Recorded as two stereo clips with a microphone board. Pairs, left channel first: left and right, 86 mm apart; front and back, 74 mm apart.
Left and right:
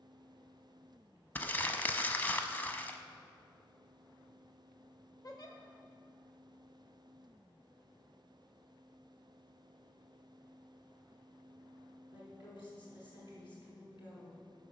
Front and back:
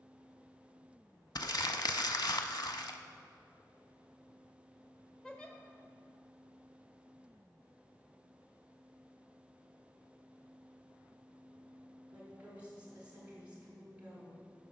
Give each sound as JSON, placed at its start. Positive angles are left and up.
{"t": 1.4, "sound": "crumpling", "azimuth_deg": 20, "distance_m": 0.7}
{"t": 5.2, "sound": "a giggle", "azimuth_deg": 75, "distance_m": 1.3}
{"t": 12.1, "sound": "a woman speaking", "azimuth_deg": 110, "distance_m": 4.5}